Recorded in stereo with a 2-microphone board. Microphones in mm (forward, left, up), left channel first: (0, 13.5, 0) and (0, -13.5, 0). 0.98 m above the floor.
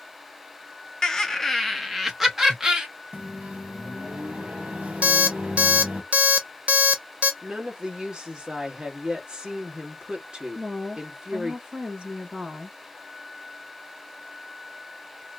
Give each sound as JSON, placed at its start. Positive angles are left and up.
{"t": 1.0, "sound": "laughter", "side_deg": 25, "distance_m": 0.9}
{"t": 3.1, "sound": "a microwave", "side_deg": -65, "distance_m": 0.9}
{"t": 5.0, "sound": "an alarm clock", "side_deg": -60, "distance_m": 0.7}
{"t": 7.4, "sound": "a woman speaking", "side_deg": -35, "distance_m": 1.4}
{"t": 10.6, "sound": "a woman speaking", "side_deg": -55, "distance_m": 1.2}